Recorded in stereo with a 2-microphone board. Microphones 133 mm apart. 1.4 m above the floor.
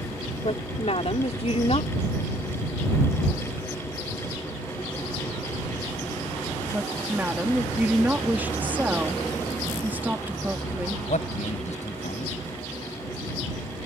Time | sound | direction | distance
0.4 | a woman speaking | 50° left (ahead or behind) | ?
6.7 | a woman speaking | 15° right (ahead or behind) | ?
11.1 | a man speaking | 60° left (ahead or behind) | ?